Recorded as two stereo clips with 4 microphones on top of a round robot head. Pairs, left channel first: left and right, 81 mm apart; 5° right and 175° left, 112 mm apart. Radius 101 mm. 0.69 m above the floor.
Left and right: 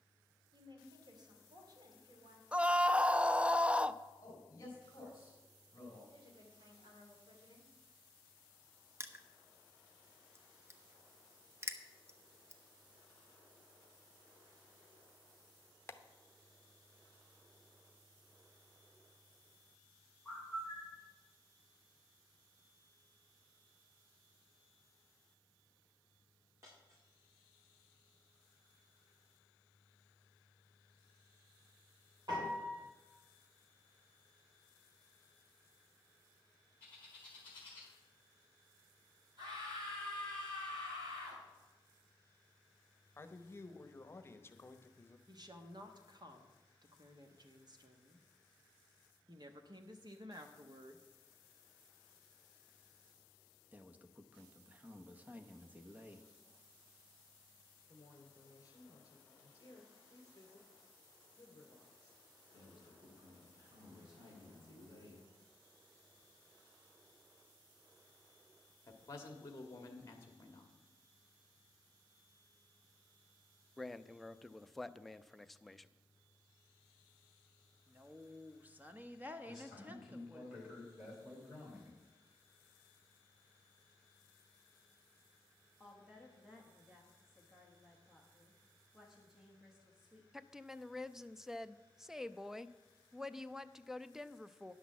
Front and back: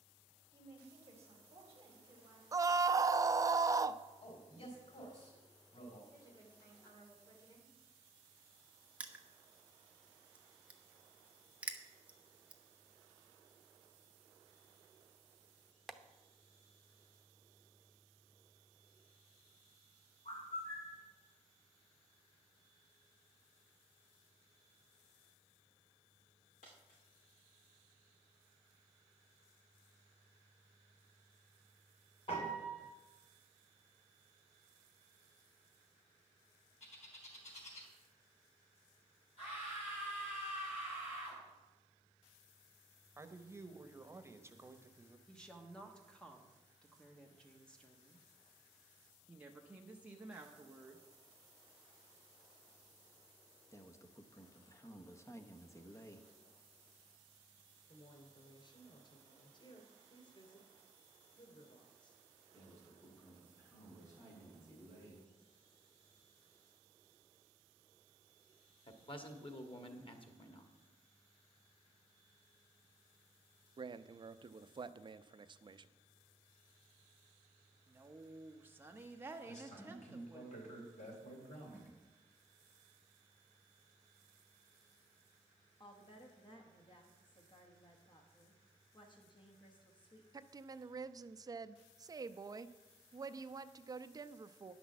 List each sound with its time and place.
0.5 s a woman speaking: 120° right, 2.5 m
2.5 s a scream: 155° right, 0.5 m
4.2 s a man speaking: 25° left, 4 m
6.1 s a woman speaking: 65° right, 2.5 m
9.0 s crushing: 115° right, 1.1 m
15.9 s tapping: 85° left, 0.9 m
20.2 s a bird: 5° left, 3.5 m
26.6 s a dropped coin: 25° right, 4.5 m
32.3 s a piano: 45° right, 4 m
36.8 s a bird: 15° left, 3.5 m
39.4 s a scream: 40° right, 5 m
43.2 s a man speaking: 125° left, 1.0 m
45.3 s a woman speaking: 85° right, 1.3 m
49.3 s a woman speaking: 105° right, 0.8 m
53.7 s a man speaking: 40° right, 1.0 m
57.9 s a woman speaking: 40° left, 3 m
62.5 s a man speaking: 75° right, 6 m
68.9 s a man speaking: 35° left, 1.6 m
73.8 s a man speaking: straight behind, 0.6 m
77.9 s a woman speaking: 135° right, 1.0 m
79.5 s a man speaking: 5° right, 3 m
85.8 s a woman speaking: 10° right, 1.3 m
90.3 s a woman speaking: 170° right, 0.5 m